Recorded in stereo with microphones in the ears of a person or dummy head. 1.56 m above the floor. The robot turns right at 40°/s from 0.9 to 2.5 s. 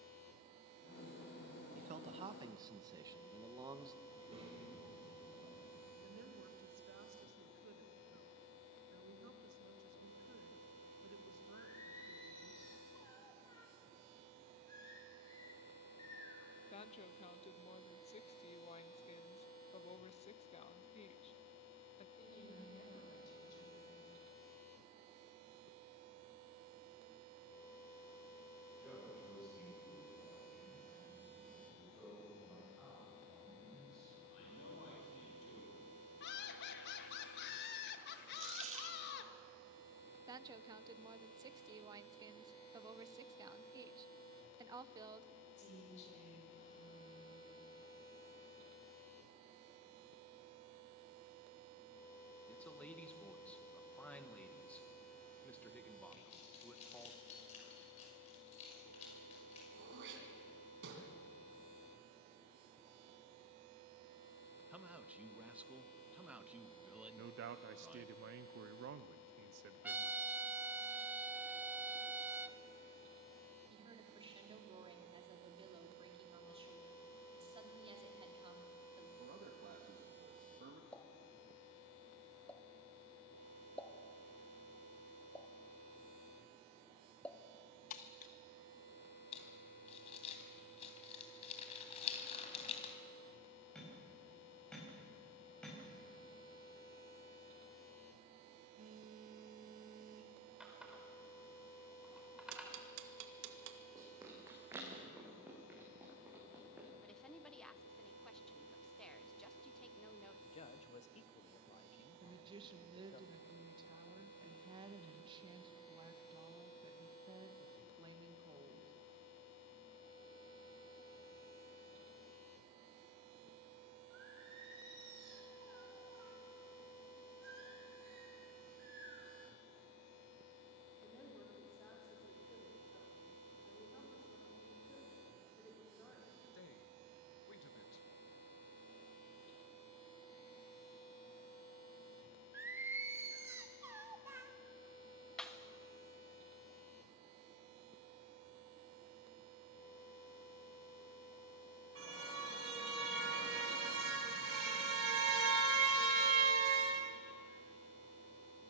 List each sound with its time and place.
1.8 s a man speaking: 50° right, 1.1 m; by 3.9 s 20° right, 1.1 m
4.1 s a child speaking: 35° right (ahead or behind), 6 m
6.0 s a woman speaking: 80° right, 2.0 m
11.5 s singing: 20° left (ahead or behind), 4 m
16.7 s a woman speaking: 35° left (ahead or behind), 0.6 m
22.2 s a woman speaking: 60° left (ahead or behind), 7 m
28.7 s a man speaking: 5° right (ahead or behind), 8 m
34.3 s a man speaking: 85° left, 7 m
36.2 s laughter: 65° left (ahead or behind), 2.5 m
38.4 s a dropped coin: 40° right (ahead or behind), 1.8 m
40.3 s a woman speaking: 20° right (ahead or behind), 0.8 m
45.6 s a woman speaking: 45° left (ahead or behind), 6.5 m
52.5 s a man speaking: 10° left (ahead or behind), 1.2 m
56.1 s keys jangling: 40° left (ahead or behind), 5.5 m
59.7 s throat clearing: 65° right (ahead or behind), 4 m
64.7 s a man speaking: 5° right (ahead or behind), 0.8 m
67.2 s a man speaking: 65° right (ahead or behind), 0.6 m
69.8 s a trumpet: 5° right (ahead or behind), 0.6 m
73.7 s a woman speaking: 30° right (ahead or behind), 3 m
79.2 s a man speaking: 55° right (ahead or behind), 1.9 m
80.9 s a pop: 10° left (ahead or behind), 1.0 m
87.9 s breaking glass: 50° left (ahead or behind), 1.2 m
89.3 s crumpling: 40° left (ahead or behind), 3 m
93.8 s hammering: 10° left (ahead or behind), 9 m
98.8 s a phone buzzing: 40° right (ahead or behind), 1.2 m
100.6 s a running tap: 5° right (ahead or behind), 4 m
102.5 s ticking: 75° right (ahead or behind), 1.5 m
104.0 s running footsteps: 15° right (ahead or behind), 6 m; by 106.9 s 5° right (ahead or behind), 9 m
107.0 s a woman speaking: 5° left (ahead or behind), 0.8 m
110.5 s a man speaking: 35° left (ahead or behind), 0.7 m
112.2 s a woman speaking: 25° right (ahead or behind), 1.6 m
124.1 s singing: 75° right (ahead or behind), 6.5 m
131.0 s a woman speaking: 10° left (ahead or behind), 4 m
136.5 s a man speaking: 65° left (ahead or behind), 1.0 m
142.5 s singing: 10° right (ahead or behind), 1.6 m
145.4 s breaking glass: 5° left (ahead or behind), 1.4 m
151.9 s a car horn: 85° right, 7 m